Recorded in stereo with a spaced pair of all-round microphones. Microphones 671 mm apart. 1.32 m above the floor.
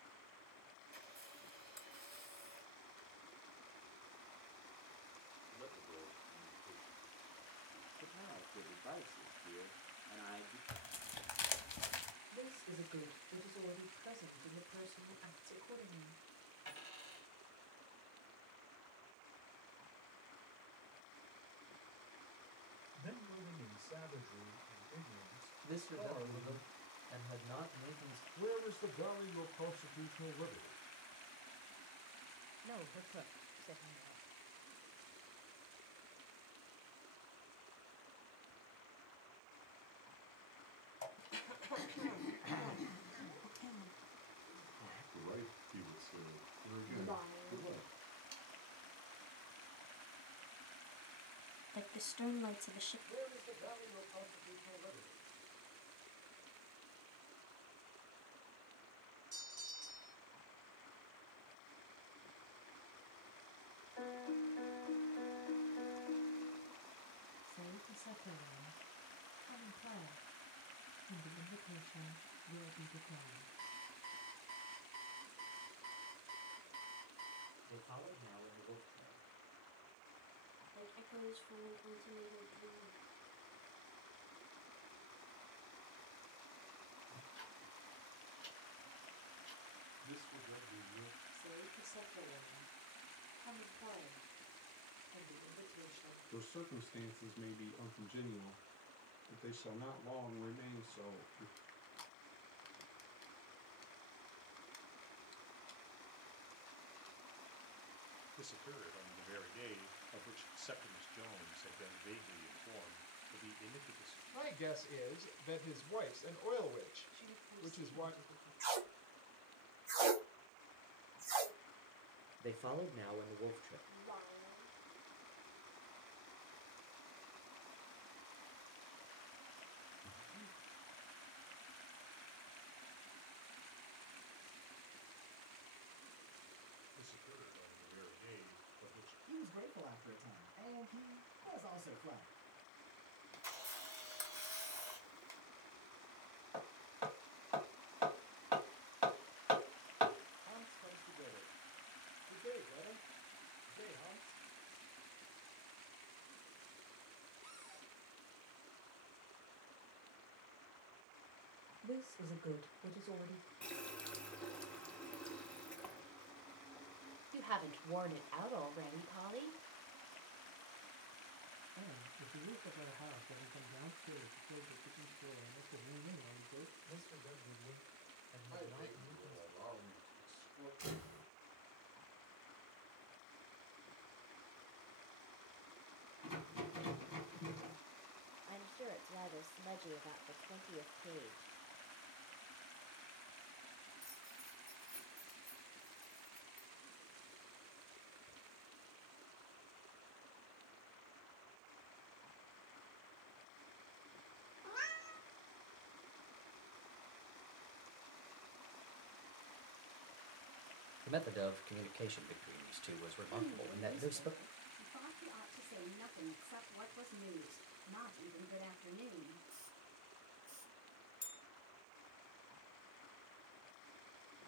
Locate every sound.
0.8 s a camera shutter: 15° right (ahead or behind), 1.1 m
5.5 s a man speaking: 5° right (ahead or behind), 2.5 m
8.0 s a man speaking: centre (ahead or behind), 2.5 m
10.7 s tearing paper: 45° left (ahead or behind), 0.7 m
12.3 s a woman speaking: 70° right (ahead or behind), 1.2 m
16.6 s a dropped coin: 35° right (ahead or behind), 2.5 m
22.9 s a man speaking: 75° right (ahead or behind), 1.4 m
25.6 s a man speaking: 45° right (ahead or behind), 2 m
28.4 s a man speaking: 25° left (ahead or behind), 0.9 m
32.6 s a woman speaking: 80° right, 0.7 m
38.5 s a squeak: 25° left (ahead or behind), 1.4 m
41.2 s throat clearing: 30° left (ahead or behind), 0.7 m
45.1 s a man speaking: 30° right (ahead or behind), 1.4 m
46.9 s a woman speaking: 5° right (ahead or behind), 2 m
48.3 s sawing: 40° right (ahead or behind), 0.7 m
51.7 s a woman speaking: 30° left (ahead or behind), 0.6 m
53.1 s a man speaking: 30° right (ahead or behind), 2 m
59.3 s a bell: 65° right (ahead or behind), 1.1 m
64.0 s a piano: 45° left (ahead or behind), 0.7 m
67.5 s a woman speaking: 20° left (ahead or behind), 0.9 m
73.6 s an alarm clock: 60° right (ahead or behind), 1.4 m
77.7 s a man speaking: 30° right (ahead or behind), 2.5 m
80.8 s a woman speaking: 10° right (ahead or behind), 2.5 m
87.1 s ticking: 15° right (ahead or behind), 1.8 m
90.0 s a man speaking: 30° right (ahead or behind), 3 m
91.3 s a woman speaking: 15° right (ahead or behind), 2.5 m
96.3 s a man speaking: 5° left (ahead or behind), 2.5 m
101.6 s crushing: 35° left (ahead or behind), 0.5 m
108.4 s a man speaking: centre (ahead or behind), 1.0 m
114.3 s a woman speaking: 30° left (ahead or behind), 0.9 m
117.1 s a woman speaking: 45° right (ahead or behind), 1.0 m
118.6 s tape being pulled: 50° right (ahead or behind), 0.6 m
122.4 s a man speaking: 20° right (ahead or behind), 0.8 m
123.9 s a woman speaking: 15° right (ahead or behind), 2.5 m
130.0 s breathing: centre (ahead or behind), 2.5 m
137.0 s a man speaking: 30° right (ahead or behind), 1.1 m
139.3 s a man speaking: 50° right (ahead or behind), 2.0 m
143.3 s a camera shutter: 5° right (ahead or behind), 1.3 m
146.5 s hammering: 35° right (ahead or behind), 1.8 m
150.5 s a man speaking: 50° right (ahead or behind), 0.9 m
157.4 s a cupboard door: 40° right (ahead or behind), 1.8 m
161.8 s a woman speaking: 60° right (ahead or behind), 1.0 m
163.6 s a running tap: centre (ahead or behind), 0.5 m
167.3 s a woman speaking: 60° right (ahead or behind), 1.1 m
171.8 s a man speaking: 35° right (ahead or behind), 0.8 m
176.8 s a man speaking: 80° right, 1.3 m
178.5 s a man speaking: 25° right (ahead or behind), 3 m
180.8 s a camera shutter: 50° right (ahead or behind), 1.4 m
186.2 s a rattle: 10° right (ahead or behind), 2.5 m
188.5 s a woman speaking: 10° right (ahead or behind), 0.5 m
194.0 s keys jangling: 30° right (ahead or behind), 1.8 m
198.3 s ticking: 15° right (ahead or behind), 3 m
204.6 s a cat meowing: 5° left (ahead or behind), 1.5 m
211.1 s a man speaking: 65° right (ahead or behind), 0.9 m
213.3 s a woman speaking: 25° right (ahead or behind), 1.9 m
219.5 s a hiss: 10° right (ahead or behind), 3 m
221.2 s a bell: 25° left (ahead or behind), 0.8 m